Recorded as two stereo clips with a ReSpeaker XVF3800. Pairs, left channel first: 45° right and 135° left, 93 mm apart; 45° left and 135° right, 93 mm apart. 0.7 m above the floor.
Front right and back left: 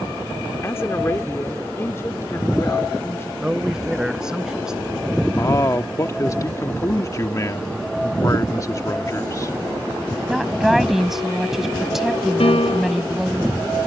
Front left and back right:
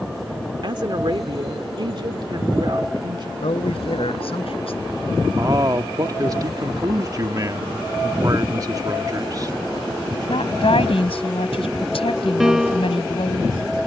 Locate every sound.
0.6 s a woman speaking: 105° right
3.4 s a man speaking: 50° left
5.4 s a man speaking: 95° right
10.3 s a woman speaking: 50° left
12.4 s a piano: 50° right